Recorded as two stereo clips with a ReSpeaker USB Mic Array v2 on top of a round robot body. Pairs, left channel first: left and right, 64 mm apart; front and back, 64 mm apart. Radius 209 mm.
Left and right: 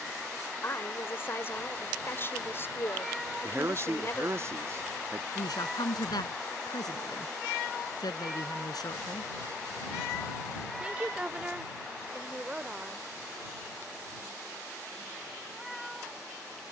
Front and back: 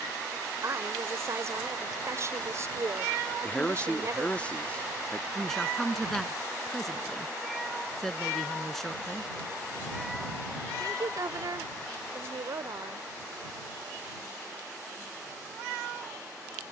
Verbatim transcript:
I was a size I of a fashionable school. Heresy, heresy. But we shall come to that presently, said Lady Henry shortly. Thank you, Governor. Then he rode on.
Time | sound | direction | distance
0.6 | a woman speaking | 140° left | ?
3.4 | a man speaking | 65° right | ?
5.3 | a woman speaking | 85° left | ?
10.8 | a woman speaking | 160° right | ?